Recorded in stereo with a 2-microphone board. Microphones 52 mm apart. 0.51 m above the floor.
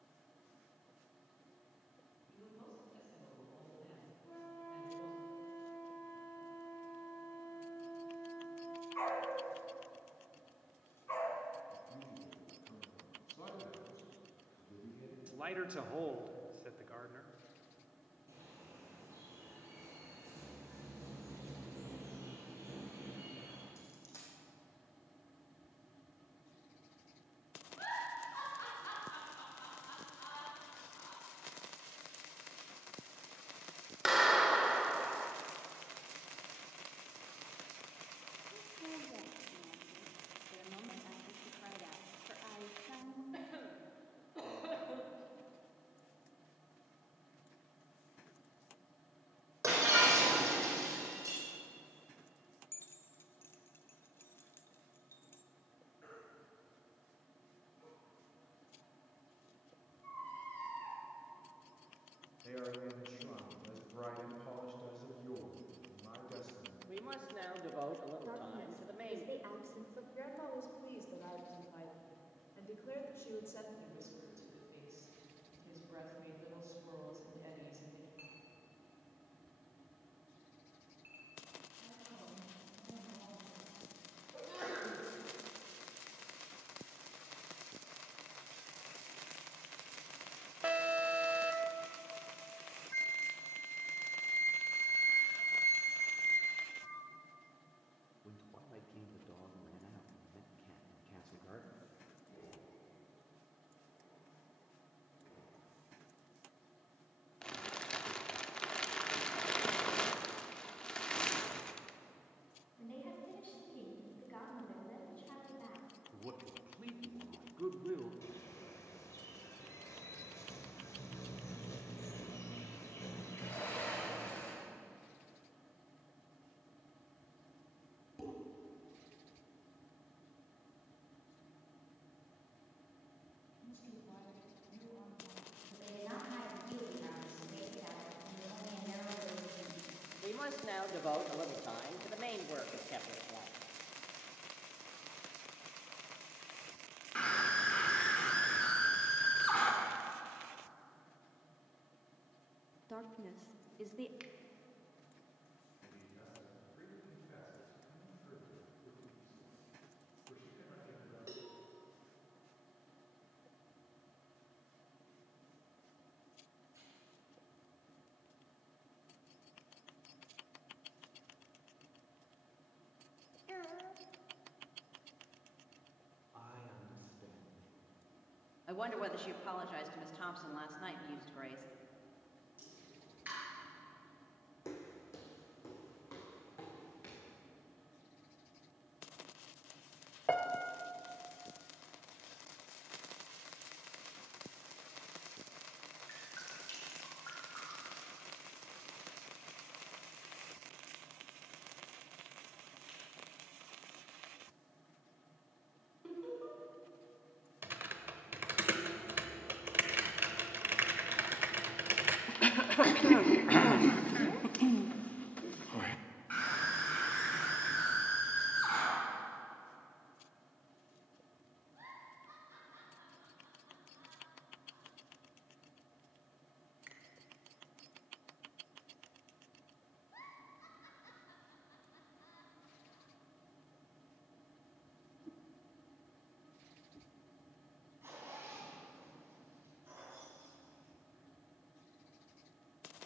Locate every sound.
2.3 s a man speaking: 25° left (ahead or behind), 4.5 m; by 5.2 s centre (ahead or behind), 2.5 m
4.2 s a flute: 70° left (ahead or behind), 6.5 m
8.9 s a dog barking: 55° left (ahead or behind), 1.7 m
11.7 s a man speaking: 80° left, 3.5 m
15.3 s a man speaking: 25° right (ahead or behind), 0.8 m
18.3 s a bird: 65° right (ahead or behind), 5.5 m
23.8 s a dropped coin: 65° left (ahead or behind), 3 m
27.8 s a giggle: 70° left (ahead or behind), 3.5 m
34.0 s a clap: 5° right (ahead or behind), 1.2 m
38.5 s a woman speaking: 35° right (ahead or behind), 1.2 m
43.3 s a cough: 5° right (ahead or behind), 1.3 m
49.6 s breaking glass: 85° right, 5.5 m
52.7 s keys jangling: 50° left (ahead or behind), 0.6 m
56.0 s a baby crying: 40° left (ahead or behind), 4.5 m
62.4 s a man speaking: 10° left (ahead or behind), 2.0 m
66.9 s a man speaking: 25° right (ahead or behind), 0.9 m
68.2 s a woman speaking: 65° right (ahead or behind), 1.4 m
70.2 s a woman speaking: 55° left (ahead or behind), 1.9 m
73.8 s a woman speaking: 75° right (ahead or behind), 3.5 m
78.2 s a clink: 40° right (ahead or behind), 4 m
81.8 s a woman speaking: 60° right (ahead or behind), 6.5 m
84.3 s a sneeze: 15° right (ahead or behind), 3 m
90.6 s an alarm: 30° right (ahead or behind), 0.8 m
92.9 s a flute: 65° left (ahead or behind), 1.1 m
98.2 s a man speaking: 15° left (ahead or behind), 1.0 m
102.3 s breathing: 50° left (ahead or behind), 2 m
107.4 s crumpling: 15° left (ahead or behind), 0.7 m
112.8 s a woman speaking: 30° left (ahead or behind), 3.5 m
116.1 s a man speaking: 35° right (ahead or behind), 1.0 m
118.2 s a bird: 70° left (ahead or behind), 1.3 m
123.3 s a sliding door: 45° left (ahead or behind), 3.5 m
128.2 s dishes clattering: 5° left (ahead or behind), 5 m
133.6 s a woman speaking: 50° left (ahead or behind), 3.5 m
135.7 s a woman speaking: 25° right (ahead or behind), 5 m
140.2 s a man speaking: 20° left (ahead or behind), 0.8 m
147.2 s a scream: 25° left (ahead or behind), 1.7 m
152.9 s a woman speaking: 5° right (ahead or behind), 0.7 m
154.2 s a finger snap: 20° right (ahead or behind), 0.9 m
155.8 s a man speaking: 80° left, 5.5 m
161.3 s a cowbell: 70° right (ahead or behind), 1.8 m
166.7 s tearing paper: 75° right (ahead or behind), 6 m
173.5 s a child speaking: 40° left (ahead or behind), 0.7 m
176.3 s a man speaking: 35° right (ahead or behind), 1.7 m
178.7 s a woman speaking: 15° left (ahead or behind), 1.1 m
182.6 s a pop: 35° right (ahead or behind), 6.5 m
184.7 s footsteps: 75° left (ahead or behind), 1.8 m; by 187.3 s 60° left (ahead or behind), 3.5 m
190.3 s a piano: 30° left (ahead or behind), 0.9 m
196.1 s dripping: 75° left (ahead or behind), 2.5 m
202.9 s a finger snap: 15° right (ahead or behind), 5.5 m
206.0 s laughter: 10° right (ahead or behind), 5.5 m
207.6 s typing on a keyboard: 45° right (ahead or behind), 0.8 m
212.3 s throat clearing: 30° left (ahead or behind), 0.5 m
216.3 s a scream: 35° left (ahead or behind), 5.5 m
221.7 s a giggle: 60° right (ahead or behind), 4 m
226.9 s a finger snap: 35° right (ahead or behind), 1.2 m
230.1 s a giggle: 85° left, 1.7 m
235.2 s a whoosh: 10° right (ahead or behind), 1.1 m
238.0 s a zipper: 55° right (ahead or behind), 3 m
239.8 s keys jangling: 50° right (ahead or behind), 6 m